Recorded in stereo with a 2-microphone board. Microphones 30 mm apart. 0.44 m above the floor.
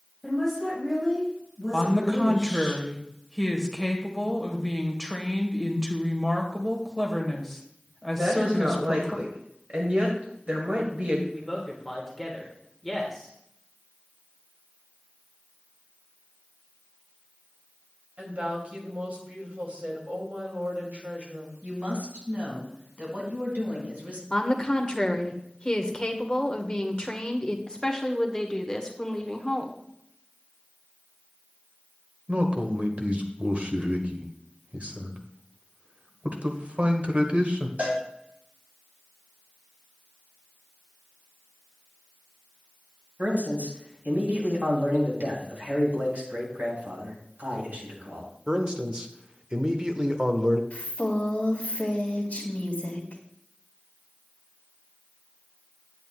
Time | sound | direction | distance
0.2 | a woman speaking | centre (ahead or behind) | 4.5 m
1.7 | a woman speaking | 5° left (ahead or behind) | 1.7 m
8.2 | a woman speaking | 60° right (ahead or behind) | 1.8 m
11.3 | a man speaking | 5° left (ahead or behind) | 1.6 m
18.2 | a woman speaking | 60° right (ahead or behind) | 2.5 m
21.6 | a woman speaking | 60° right (ahead or behind) | 3 m
24.3 | a woman speaking | 25° left (ahead or behind) | 1.1 m
27.7 | a woman speaking | 20° left (ahead or behind) | 1.2 m
32.3 | a man speaking | 50° right (ahead or behind) | 1.3 m
37.8 | a cowbell | 55° right (ahead or behind) | 3 m
43.2 | a man speaking | 70° right (ahead or behind) | 3.5 m
48.5 | a man speaking | 30° right (ahead or behind) | 0.9 m
50.7 | a woman speaking | 55° left (ahead or behind) | 1.6 m